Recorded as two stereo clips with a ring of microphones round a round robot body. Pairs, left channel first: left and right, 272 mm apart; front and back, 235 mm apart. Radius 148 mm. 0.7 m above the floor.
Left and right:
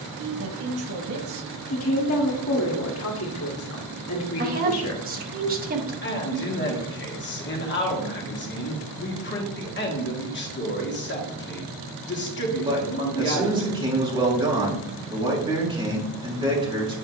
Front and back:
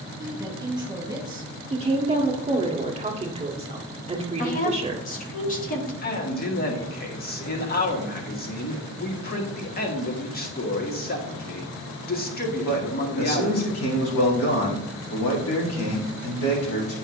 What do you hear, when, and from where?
0.2 s a man speaking: 110° right, 1.8 m
1.7 s a woman speaking: 120° left, 1.8 m
4.4 s a woman speaking: 45° right, 1.6 m
6.0 s a man speaking: 45° left, 2.0 m
12.7 s a man speaking: 20° right, 3.5 m